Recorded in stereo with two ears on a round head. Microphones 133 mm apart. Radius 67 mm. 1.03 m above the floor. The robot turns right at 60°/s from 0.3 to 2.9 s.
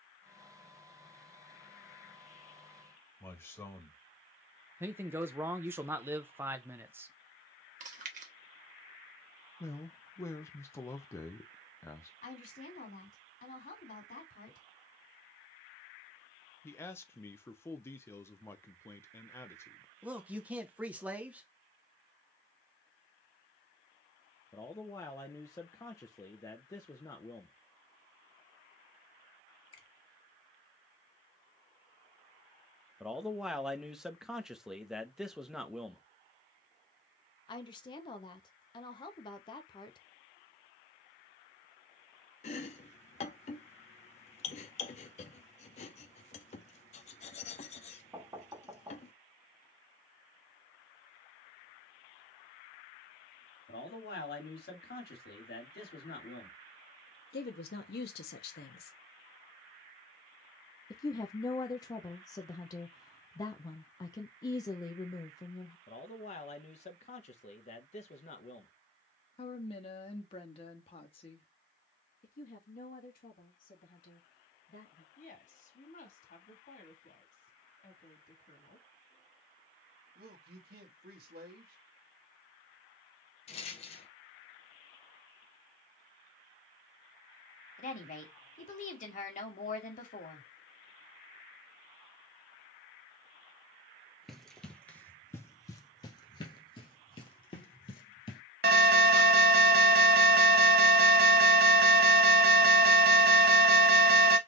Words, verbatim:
My son. If anything goes wrong, you shall not live five minutes. Well, where's Mister Loveday? Asked. I understand all that, and I'll help about that part. He asked me for full details of my complaint and attitude. Look, you can't free slaves. But all the while I knew subconsciously that this was not Wilma. But all the while I knew subconsciously that this was not Wilma. I understand all that, and I'll help about that part. But all the while I knew subconsciously that this was not Wilma. David was not used to such things. If you have no other trouble, said the hunter, that one I can easily remove from your... But all the while I knew subconsciously that this was not Wilma. How are Minna and Brenda and Potsy? If you have no other trouble, said the hunter, that one... Yes, we must have the fireflies, echoed the colonel. Look, you can't free slaves. At any rate, he believed in her no more than before.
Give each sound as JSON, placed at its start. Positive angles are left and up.
{"t": 3.2, "sound": "a man speaking", "side_deg": 15, "distance_m": 1.4}
{"t": 4.8, "sound": "a man speaking", "side_deg": -15, "distance_m": 0.6}
{"t": 7.8, "sound": "chewing", "side_deg": -50, "distance_m": 1.1}
{"t": 9.6, "sound": "a man speaking", "side_deg": 20, "distance_m": 0.6}
{"t": 12.2, "sound": "a woman speaking", "side_deg": 50, "distance_m": 2.5}
{"t": 16.6, "sound": "a man speaking", "side_deg": 15, "distance_m": 0.7}
{"t": 20.0, "sound": "a man speaking", "side_deg": -10, "distance_m": 0.8}
{"t": 24.5, "sound": "a man speaking", "side_deg": 20, "distance_m": 0.7}
{"t": 29.7, "sound": "a finger snap", "side_deg": 40, "distance_m": 1.7}
{"t": 33.0, "sound": "a man speaking", "side_deg": -5, "distance_m": 0.7}
{"t": 37.5, "sound": "a woman speaking", "side_deg": 30, "distance_m": 0.7}
{"t": 42.4, "sound": "chopping", "side_deg": 45, "distance_m": 0.7}
{"t": 48.1, "sound": "knocking", "side_deg": -20, "distance_m": 1.1}
{"t": 53.7, "sound": "a man speaking", "side_deg": 70, "distance_m": 2.0}
{"t": 57.3, "sound": "a woman speaking", "side_deg": 75, "distance_m": 1.2}
{"t": 60.9, "sound": "a woman speaking", "side_deg": 25, "distance_m": 0.6}
{"t": 65.9, "sound": "a man speaking", "side_deg": 50, "distance_m": 1.1}
{"t": 69.4, "sound": "a woman speaking", "side_deg": 35, "distance_m": 1.2}
{"t": 72.2, "sound": "a woman speaking", "side_deg": 65, "distance_m": 1.7}
{"t": 75.2, "sound": "a woman speaking", "side_deg": 60, "distance_m": 2.5}
{"t": 80.2, "sound": "a man speaking", "side_deg": -75, "distance_m": 1.3}
{"t": 83.5, "sound": "a rattle", "side_deg": 40, "distance_m": 0.9}
{"t": 87.8, "sound": "a woman speaking", "side_deg": 55, "distance_m": 2.0}
{"t": 94.3, "sound": "running footsteps", "side_deg": 0, "distance_m": 1.2}
{"t": 98.6, "sound": "an alarm", "side_deg": -70, "distance_m": 1.0}